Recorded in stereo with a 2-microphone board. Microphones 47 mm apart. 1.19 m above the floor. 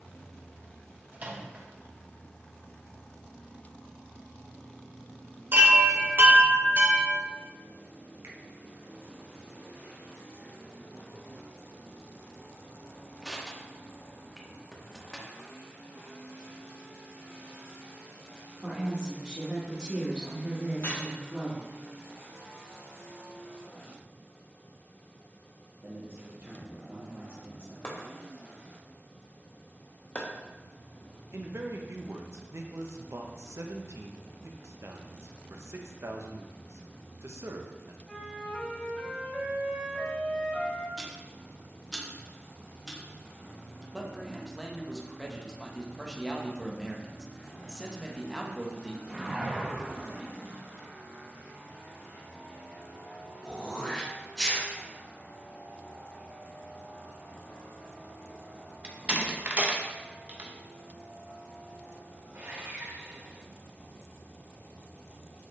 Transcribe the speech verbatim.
For answer, she let the tears on her lids flow. Then it is the time for long-lasting suffering. In very few words, Nicholas bought seventeen fixed diamonds for six thousand rupees to serve as But perhaps Landry was prejudiced by his partiality for Americans, a sentiment he outvoted the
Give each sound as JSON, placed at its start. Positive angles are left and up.
{"t": 1.1, "sound": "a microwave", "side_deg": -40, "distance_m": 1.3}
{"t": 5.5, "sound": "a chime", "side_deg": -50, "distance_m": 1.2}
{"t": 8.2, "sound": "a finger snap", "side_deg": -65, "distance_m": 0.9}
{"t": 13.2, "sound": "crushing", "side_deg": 10, "distance_m": 0.9}
{"t": 18.6, "sound": "a woman speaking", "side_deg": -20, "distance_m": 1.3}
{"t": 20.8, "sound": "dripping", "side_deg": 70, "distance_m": 2.5}
{"t": 25.8, "sound": "a man speaking", "side_deg": -55, "distance_m": 1.3}
{"t": 27.8, "sound": "chopping", "side_deg": 30, "distance_m": 1.1}
{"t": 31.3, "sound": "a man speaking", "side_deg": -75, "distance_m": 0.8}
{"t": 38.1, "sound": "a flute", "side_deg": 20, "distance_m": 1.6}
{"t": 41.0, "sound": "ticking", "side_deg": 5, "distance_m": 0.9}
{"t": 43.9, "sound": "a man speaking", "side_deg": 0, "distance_m": 1.0}
{"t": 49.1, "sound": "a whoosh", "side_deg": -15, "distance_m": 0.9}
{"t": 53.4, "sound": "throat clearing", "side_deg": 20, "distance_m": 2.0}
{"t": 58.8, "sound": "a door slam", "side_deg": -30, "distance_m": 0.7}
{"t": 62.3, "sound": "sawing", "side_deg": -65, "distance_m": 1.8}